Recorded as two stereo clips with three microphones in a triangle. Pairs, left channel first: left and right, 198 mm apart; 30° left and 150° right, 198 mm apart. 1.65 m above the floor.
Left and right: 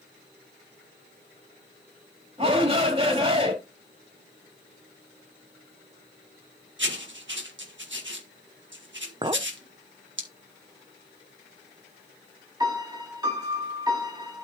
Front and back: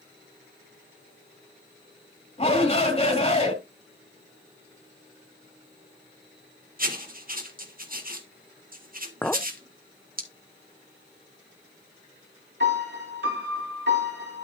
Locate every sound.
2.4 s a shout: 30° right, 4 m
6.8 s writing: 105° right, 1.6 m
9.2 s a clink: 50° right, 0.6 m
12.6 s a piano: 160° right, 2.0 m